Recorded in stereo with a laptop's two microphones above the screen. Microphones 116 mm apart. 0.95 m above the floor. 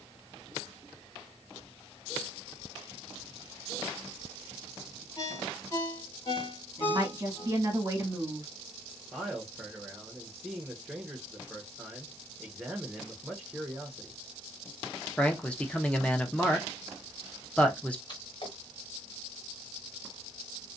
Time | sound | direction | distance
5.2 | a ringtone | 35° left (ahead or behind) | 1.3 m
6.8 | a woman speaking | 30° right (ahead or behind) | 1.1 m
9.1 | a man speaking | 5° right (ahead or behind) | 0.8 m
15.2 | a man speaking | 10° left (ahead or behind) | 0.6 m
18.1 | a splash | 45° left (ahead or behind) | 1.7 m